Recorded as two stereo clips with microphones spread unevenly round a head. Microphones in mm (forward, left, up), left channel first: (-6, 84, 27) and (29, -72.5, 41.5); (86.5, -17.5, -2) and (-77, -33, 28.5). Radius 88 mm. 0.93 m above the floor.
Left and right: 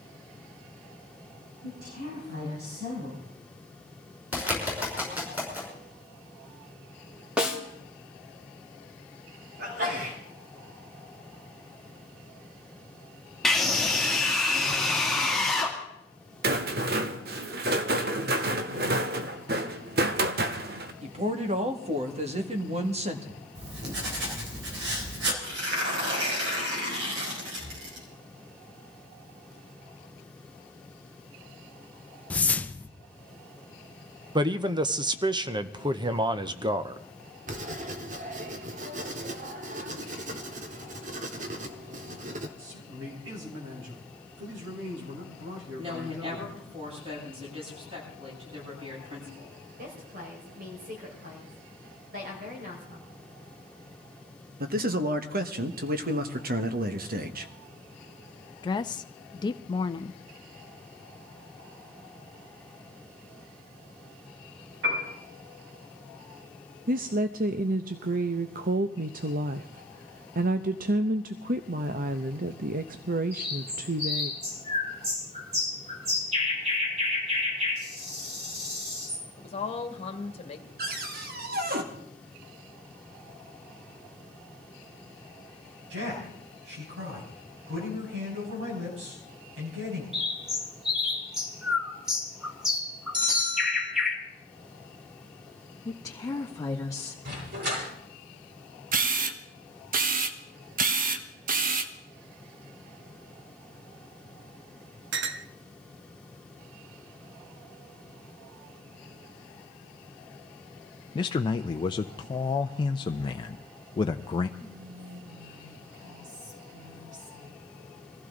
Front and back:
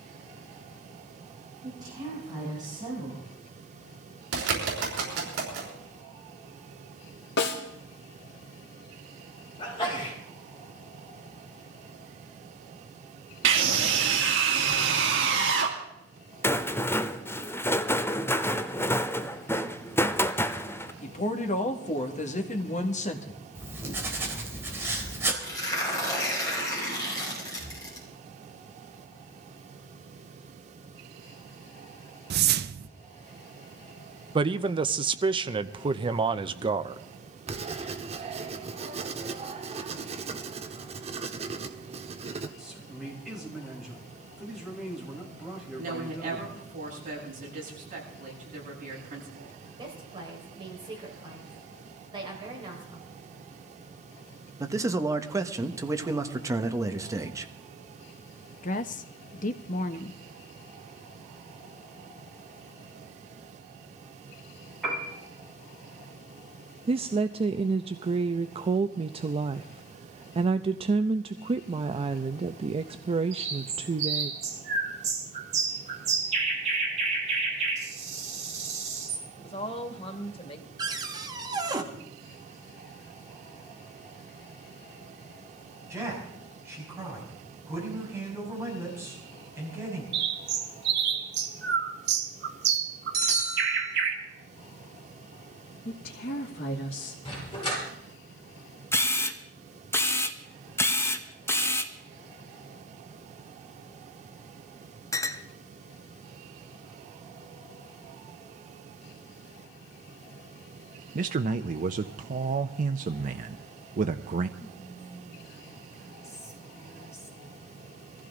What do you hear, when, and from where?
1.6 s a woman speaking: 110° right, 6.5 m
4.3 s a bird: 160° right, 5.5 m
7.4 s a snare drum: 5° left, 2.5 m
9.6 s a sneeze: 55° right, 8.5 m
13.4 s a scream: 170° right, 2 m
16.4 s a rattle: 75° right, 0.8 m
21.0 s a woman speaking: 30° right, 1.9 m
23.6 s writing: 100° right, 3.5 m
25.4 s tearing paper: 65° right, 6.5 m
27.5 s breathing: 155° right, 6 m
32.3 s a whoosh: 175° left, 0.6 m
34.4 s a man speaking: 125° right, 0.7 m
37.5 s writing: 125° right, 1.3 m
42.6 s a man speaking: 85° right, 6 m
45.8 s a woman speaking: 135° right, 8.5 m
49.8 s a woman speaking: 115° right, 4.5 m
54.6 s a man speaking: 100° right, 1.3 m
58.6 s a woman speaking: 40° left, 0.7 m
64.8 s a piano: 80° right, 8.5 m
66.9 s a woman speaking: 115° right, 0.6 m
73.3 s a bird: 130° right, 6.5 m
79.4 s a woman speaking: 55° left, 2.0 m
80.8 s a cupboard door: 105° right, 1.8 m
85.9 s a man speaking: 100° right, 5.5 m
90.1 s a bird: 165° right, 1.8 m
93.1 s a bell: 140° right, 6.5 m
95.8 s a woman speaking: 35° left, 1.6 m
97.2 s a dog barking: 55° right, 9 m
98.9 s a camera shutter: 60° right, 1.2 m
105.1 s a clink: 65° right, 0.9 m
111.2 s a man speaking: 145° left, 0.6 m
114.6 s whispering: 70° right, 5 m